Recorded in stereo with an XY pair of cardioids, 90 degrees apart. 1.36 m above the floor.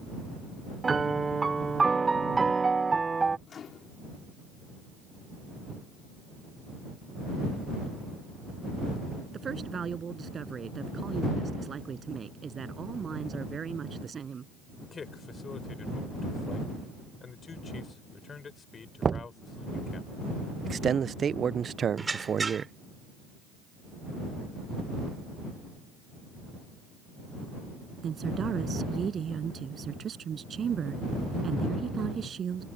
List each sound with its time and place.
0.8 s a piano: 30° right
3.5 s a microwave: 60° left
9.3 s a woman speaking: 50° right
14.8 s a man speaking: 45° left
19.0 s knocking: 45° right
20.6 s a man speaking: 55° right
22.0 s a squeak: 30° right
28.0 s a woman speaking: 55° right